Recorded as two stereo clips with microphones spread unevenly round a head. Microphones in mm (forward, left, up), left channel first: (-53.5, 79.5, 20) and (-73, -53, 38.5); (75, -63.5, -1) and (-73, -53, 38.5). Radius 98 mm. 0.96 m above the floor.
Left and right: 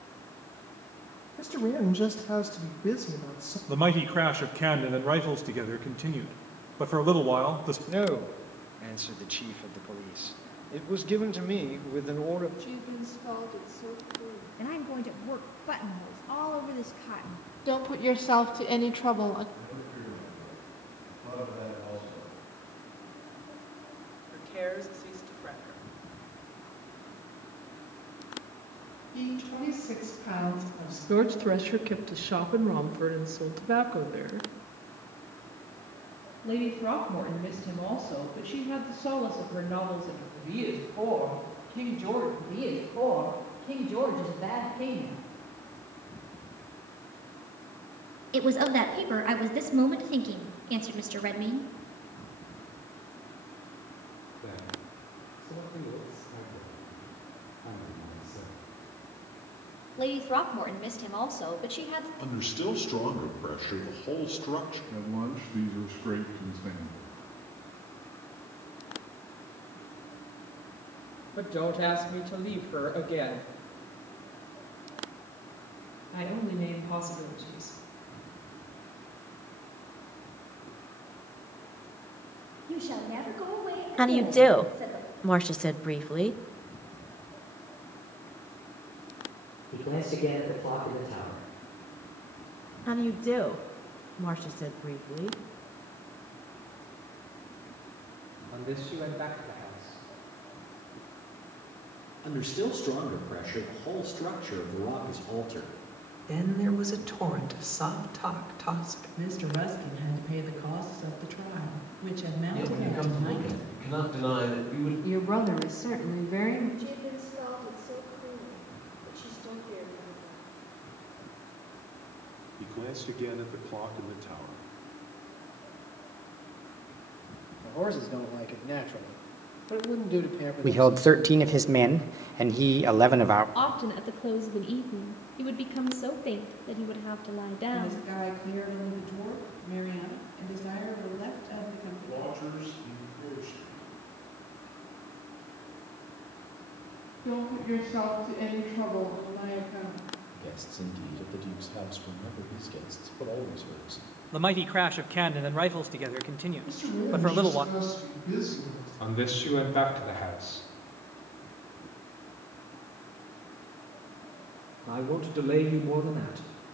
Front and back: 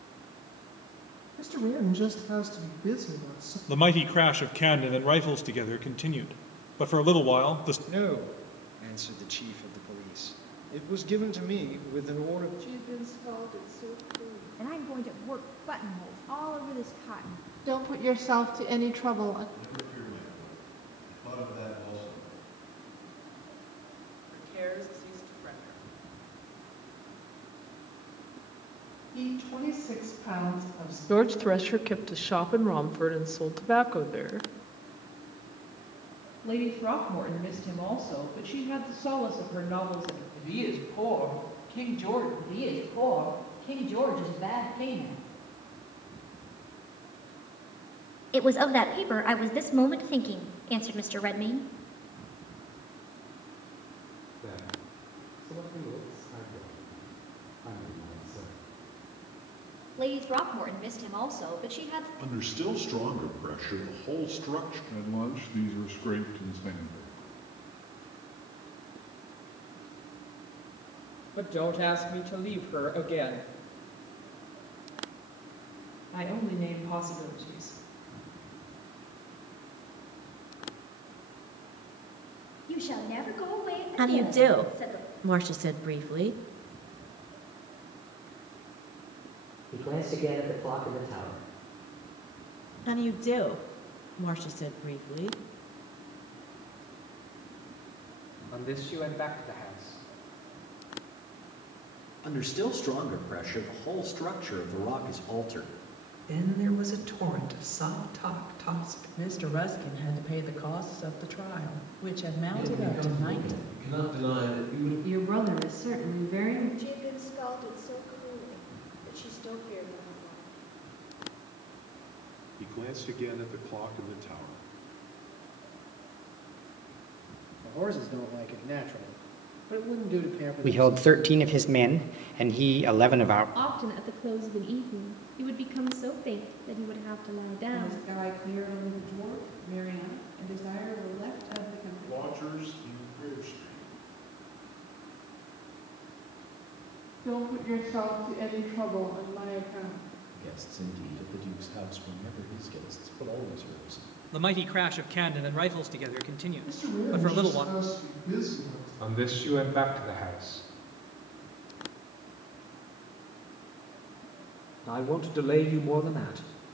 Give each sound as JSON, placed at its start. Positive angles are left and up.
{"t": 1.4, "sound": "a man speaking", "azimuth_deg": 150, "distance_m": 1.1}
{"t": 3.7, "sound": "a man speaking", "azimuth_deg": -20, "distance_m": 0.6}
{"t": 7.9, "sound": "a man speaking", "azimuth_deg": 180, "distance_m": 1.1}
{"t": 12.6, "sound": "a woman speaking", "azimuth_deg": 115, "distance_m": 2.5}
{"t": 14.6, "sound": "a woman speaking", "azimuth_deg": 80, "distance_m": 0.5}
{"t": 17.7, "sound": "a woman speaking", "azimuth_deg": 100, "distance_m": 0.9}
{"t": 19.6, "sound": "a man speaking", "azimuth_deg": -30, "distance_m": 8.5}
{"t": 24.3, "sound": "a woman speaking", "azimuth_deg": 170, "distance_m": 2.0}
{"t": 29.1, "sound": "a woman speaking", "azimuth_deg": 60, "distance_m": 6.0}
{"t": 31.1, "sound": "a woman speaking", "azimuth_deg": -85, "distance_m": 0.9}
{"t": 36.4, "sound": "a woman speaking", "azimuth_deg": 35, "distance_m": 1.6}
{"t": 40.3, "sound": "a woman speaking", "azimuth_deg": -25, "distance_m": 5.0}
{"t": 42.4, "sound": "a woman speaking", "azimuth_deg": 0, "distance_m": 4.0}
{"t": 48.3, "sound": "a woman speaking", "azimuth_deg": -75, "distance_m": 1.4}
{"t": 54.4, "sound": "a man speaking", "azimuth_deg": 85, "distance_m": 3.0}
{"t": 60.0, "sound": "a woman speaking", "azimuth_deg": 115, "distance_m": 1.7}
{"t": 62.2, "sound": "a man speaking", "azimuth_deg": 120, "distance_m": 2.5}
{"t": 64.9, "sound": "a man speaking", "azimuth_deg": -30, "distance_m": 1.1}
{"t": 71.4, "sound": "a woman speaking", "azimuth_deg": 30, "distance_m": 1.4}
{"t": 76.1, "sound": "a woman speaking", "azimuth_deg": 45, "distance_m": 4.0}
{"t": 82.7, "sound": "a woman speaking", "azimuth_deg": -25, "distance_m": 3.0}
{"t": 84.0, "sound": "a woman speaking", "azimuth_deg": 160, "distance_m": 0.8}
{"t": 89.7, "sound": "a man speaking", "azimuth_deg": 85, "distance_m": 3.5}
{"t": 92.9, "sound": "a woman speaking", "azimuth_deg": 10, "distance_m": 0.8}
{"t": 98.5, "sound": "a man speaking", "azimuth_deg": -35, "distance_m": 2.0}
{"t": 102.2, "sound": "a man speaking", "azimuth_deg": 20, "distance_m": 2.5}
{"t": 106.3, "sound": "a woman speaking", "azimuth_deg": 170, "distance_m": 4.0}
{"t": 109.2, "sound": "a woman speaking", "azimuth_deg": -65, "distance_m": 2.5}
{"t": 112.5, "sound": "a man speaking", "azimuth_deg": 165, "distance_m": 6.0}
{"t": 115.0, "sound": "a woman speaking", "azimuth_deg": 145, "distance_m": 2.5}
{"t": 116.8, "sound": "a woman speaking", "azimuth_deg": -30, "distance_m": 4.0}
{"t": 122.6, "sound": "a man speaking", "azimuth_deg": -145, "distance_m": 1.7}
{"t": 127.6, "sound": "a man speaking", "azimuth_deg": 135, "distance_m": 1.7}
{"t": 130.6, "sound": "a man speaking", "azimuth_deg": -160, "distance_m": 0.6}
{"t": 133.6, "sound": "a woman speaking", "azimuth_deg": 120, "distance_m": 0.9}
{"t": 137.7, "sound": "a woman speaking", "azimuth_deg": 110, "distance_m": 5.5}
{"t": 142.1, "sound": "a man speaking", "azimuth_deg": 40, "distance_m": 6.5}
{"t": 147.2, "sound": "a woman speaking", "azimuth_deg": 85, "distance_m": 1.9}
{"t": 150.3, "sound": "a man speaking", "azimuth_deg": 130, "distance_m": 4.0}
{"t": 154.3, "sound": "a man speaking", "azimuth_deg": -175, "distance_m": 0.7}
{"t": 156.7, "sound": "a man speaking", "azimuth_deg": 70, "distance_m": 5.0}
{"t": 159.0, "sound": "a man speaking", "azimuth_deg": 105, "distance_m": 1.8}
{"t": 164.8, "sound": "a man speaking", "azimuth_deg": -55, "distance_m": 1.2}